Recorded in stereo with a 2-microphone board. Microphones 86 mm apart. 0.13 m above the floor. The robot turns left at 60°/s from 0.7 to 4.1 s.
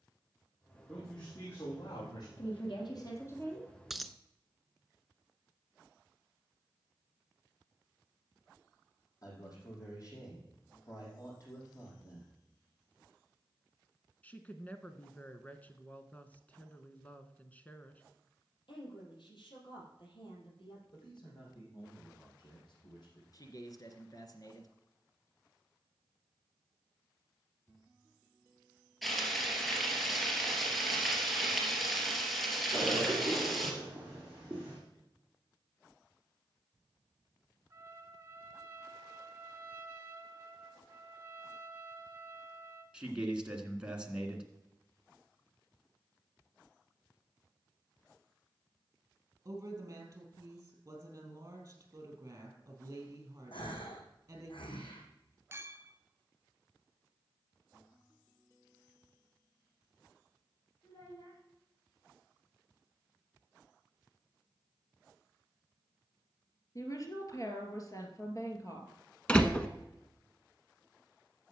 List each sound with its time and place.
0.9 s a man speaking: 170° right, 5 m; by 2.3 s 105° left, 5 m
2.4 s a woman speaking: 90° left, 3.5 m; by 3.7 s 10° left, 3.5 m
3.9 s a dropped coin: 5° right (ahead or behind), 0.6 m; by 4.2 s 5° left (ahead or behind), 0.6 m
9.2 s a man speaking: 45° left (ahead or behind), 5 m
14.2 s a woman speaking: 20° left (ahead or behind), 1.1 m
18.7 s a woman speaking: 70° left (ahead or behind), 4 m
20.9 s a man speaking: 60° left (ahead or behind), 4.5 m
23.3 s a man speaking: 50° left (ahead or behind), 1.6 m
29.0 s frying: centre (ahead or behind), 2.5 m
32.7 s a cough: 15° right (ahead or behind), 4 m
37.7 s a trumpet: 25° right (ahead or behind), 1.8 m
42.9 s a man speaking: 10° right (ahead or behind), 1.7 m
49.5 s a woman speaking: 35° right (ahead or behind), 4 m
53.5 s a gasp: 80° left, 2 m
55.5 s a clink: 30° right (ahead or behind), 1.2 m
60.8 s a child speaking: 40° left (ahead or behind), 5 m
66.8 s a woman speaking: 45° left (ahead or behind), 2 m
69.3 s a door slam: 15° left (ahead or behind), 1.0 m